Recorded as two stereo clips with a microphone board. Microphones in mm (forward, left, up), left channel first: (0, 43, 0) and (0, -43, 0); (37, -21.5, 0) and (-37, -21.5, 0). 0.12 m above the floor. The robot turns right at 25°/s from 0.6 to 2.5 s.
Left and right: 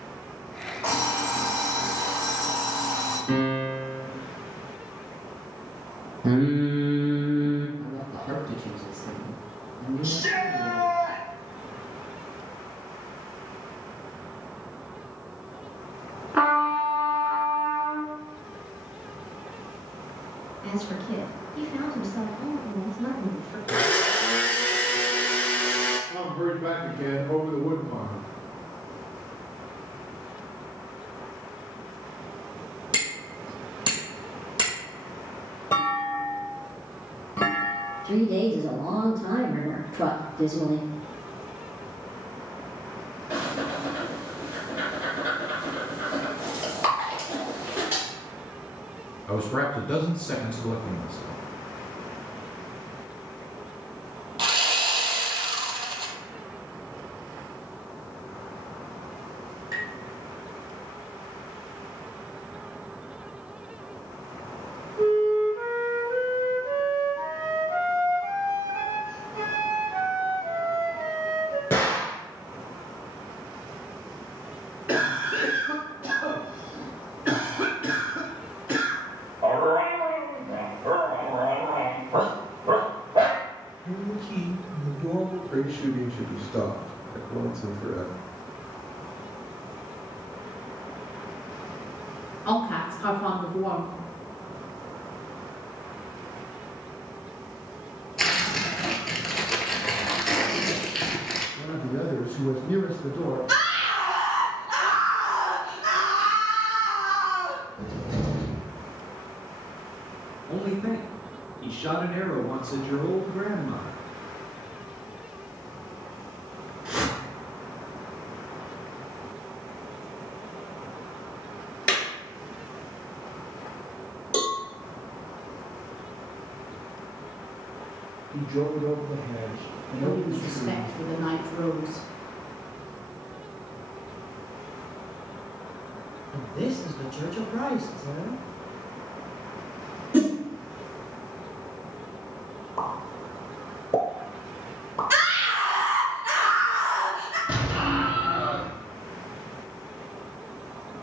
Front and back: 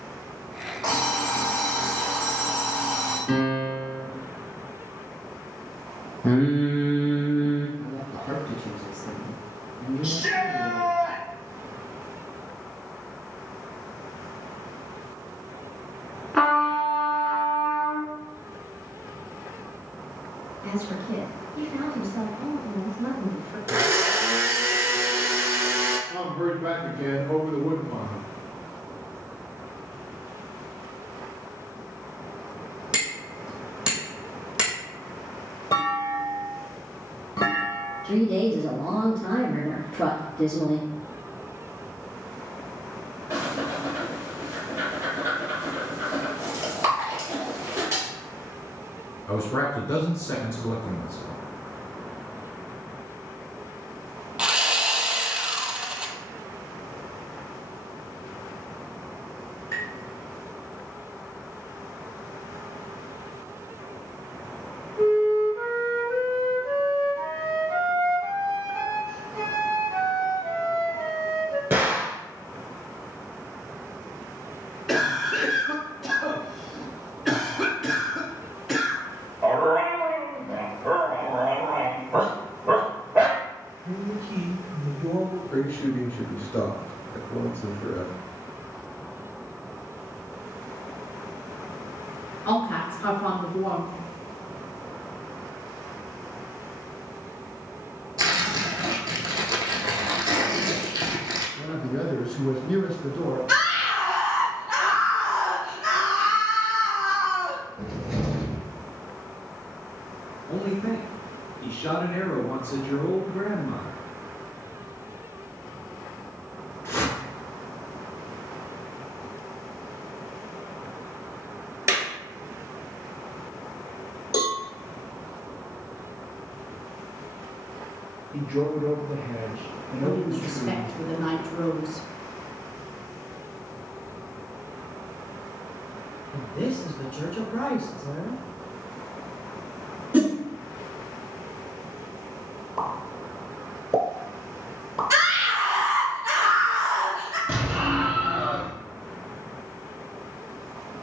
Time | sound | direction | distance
0.8 | an alarm clock | 155° right | 2.5 m
3.3 | a piano | 105° right | 1.7 m
6.2 | singing | 70° right | 0.9 m
7.8 | a man speaking | 60° right | 2.5 m
10.0 | a shout | 115° right | 1.7 m
16.3 | a trumpet | 85° right | 1.2 m
20.6 | a woman speaking | 165° left | 1.7 m
23.7 | a blender | 150° left | 0.6 m
26.1 | a man speaking | 150° right | 2 m
32.9 | hammering | 100° right | 2.5 m
35.7 | a clunk | 30° left | 0.7 m
38.0 | a woman speaking | 70° right | 1.6 m
43.3 | breathing | 145° right | 2 m
49.3 | a man speaking | 25° left | 1.6 m
54.4 | sawing | 100° right | 0.6 m
59.7 | tapping | 45° right | 1.3 m
65.0 | a flute | 145° right | 2 m
71.7 | a gunshot | 140° left | 0.8 m
74.9 | a cough | 95° right | 1.2 m
79.4 | a dog barking | 105° right | 2.5 m
83.8 | a man speaking | 175° left | 1.9 m
85.5 | a man speaking | 15° right | 1.7 m
92.5 | a woman speaking | 25° left | 1.7 m
98.2 | tearing paper | 175° left | 0.8 m
101.6 | a man speaking | 70° left | 1.1 m
103.5 | a scream | 115° right | 1.7 m
107.8 | a cupboard door | 95° right | 1.8 m
110.5 | a man speaking | 25° right | 1.2 m
116.8 | a whoosh | 20° right | 1.1 m
121.9 | a clap | 160° left | 1.2 m
124.3 | a cowbell | 15° left | 1.0 m
128.3 | a man speaking | 115° right | 2 m
130.0 | a woman speaking | 95° right | 1.4 m
136.3 | a man speaking | 15° left | 1.1 m
140.1 | a whoosh | 135° right | 0.7 m
142.8 | a pop | 115° left | 0.8 m
145.1 | a scream | 145° right | 2.5 m
147.5 | an explosion | 145° right | 1.0 m